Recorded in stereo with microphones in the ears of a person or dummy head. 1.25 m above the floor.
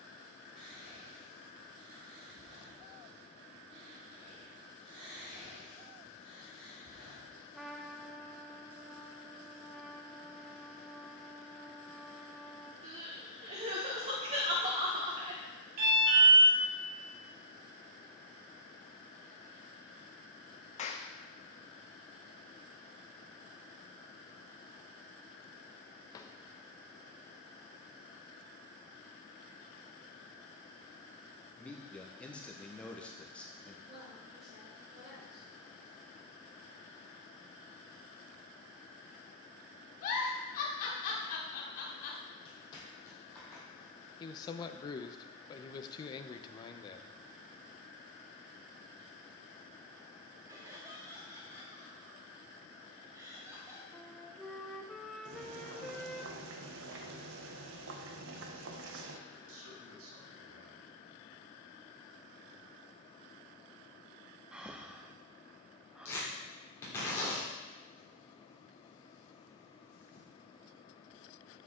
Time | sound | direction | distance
0.6 | whispering | 35° right (ahead or behind) | 3 m
7.5 | a trumpet | centre (ahead or behind) | 0.8 m
12.8 | crying | 35° right (ahead or behind) | 1.7 m
15.8 | an alarm | 55° right (ahead or behind) | 4 m
20.8 | a clap | 35° left (ahead or behind) | 0.7 m
26.1 | a drawer | 20° left (ahead or behind) | 0.5 m
31.6 | a man speaking | 10° left (ahead or behind) | 1.0 m
33.9 | a woman speaking | 35° right (ahead or behind) | 4.5 m
40.0 | a giggle | 50° left (ahead or behind) | 1.7 m
42.4 | footsteps | 35° left (ahead or behind) | 2.5 m
44.2 | a man speaking | 25° left (ahead or behind) | 0.6 m
50.5 | laughter | 20° right (ahead or behind) | 2 m
53.9 | a flute | centre (ahead or behind) | 0.6 m
55.2 | boiling | 70° right (ahead or behind) | 0.7 m
59.3 | a man speaking | 80° right | 2.5 m
64.5 | breathing | 10° right (ahead or behind) | 0.6 m
66.0 | tearing paper | 15° left (ahead or behind) | 3.5 m